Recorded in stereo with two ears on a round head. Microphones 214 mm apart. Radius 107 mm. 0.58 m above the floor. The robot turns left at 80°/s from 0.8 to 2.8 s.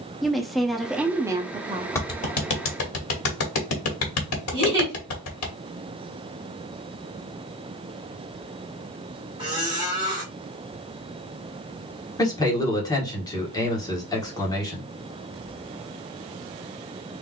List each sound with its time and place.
0.2 s a woman speaking: centre (ahead or behind), 0.6 m; by 1.9 s 20° right (ahead or behind), 0.6 m
1.9 s a clap: 10° left (ahead or behind), 1.3 m; by 5.5 s 65° left (ahead or behind), 1.3 m
4.5 s a giggle: 15° right (ahead or behind), 2.5 m
9.4 s a squeak: 20° right (ahead or behind), 2.5 m
12.2 s a man speaking: 15° left (ahead or behind), 1.4 m